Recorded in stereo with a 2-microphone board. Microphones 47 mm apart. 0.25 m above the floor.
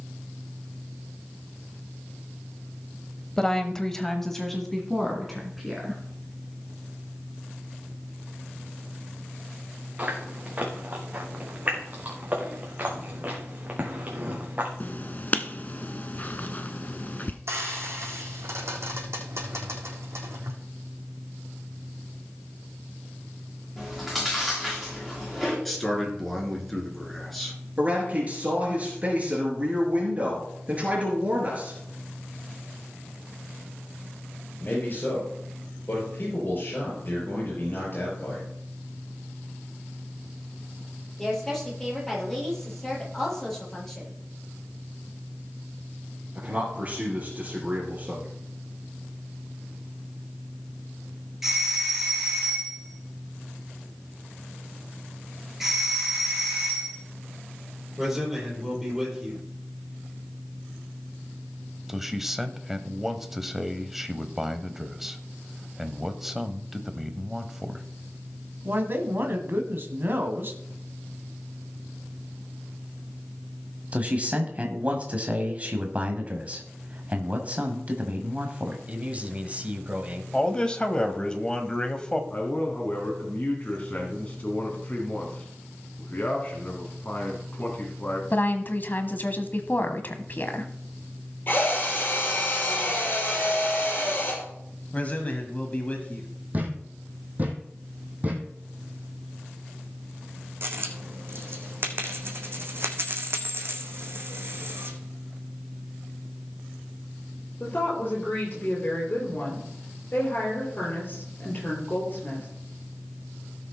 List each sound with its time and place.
3.4 s a woman speaking: 10° left (ahead or behind), 1.0 m; by 6.0 s 5° left (ahead or behind), 3 m
10.0 s chewing: 30° right (ahead or behind), 3 m
14.8 s writing: 40° left (ahead or behind), 0.9 m
17.5 s frying: 70° right (ahead or behind), 4 m
23.8 s chewing: 5° left (ahead or behind), 7 m
25.6 s a man speaking: 5° left (ahead or behind), 4 m
27.8 s a man speaking: 30° right (ahead or behind), 4 m
34.6 s a man speaking: 50° left (ahead or behind), 5.5 m
41.2 s a woman speaking: 10° left (ahead or behind), 6 m
46.4 s a man speaking: 25° right (ahead or behind), 4 m
51.4 s a doorbell: centre (ahead or behind), 7 m
58.0 s a man speaking: 5° right (ahead or behind), 6 m
61.9 s a man speaking: 5° right (ahead or behind), 1.0 m
68.7 s a man speaking: 50° right (ahead or behind), 1.4 m
73.9 s a man speaking: 30° right (ahead or behind), 1.4 m
78.9 s a man speaking: 30° right (ahead or behind), 1.3 m
80.3 s a man speaking: 20° left (ahead or behind), 1.3 m
82.3 s a man speaking: 30° left (ahead or behind), 2 m
88.3 s a woman speaking: 40° left (ahead or behind), 1.3 m
91.5 s a drill: 45° left (ahead or behind), 6 m
94.9 s a man speaking: 35° left (ahead or behind), 1.3 m
96.5 s a thud: 40° right (ahead or behind), 2.5 m
100.6 s a dropped coin: 55° right (ahead or behind), 1.7 m
107.6 s a woman speaking: 45° left (ahead or behind), 5.5 m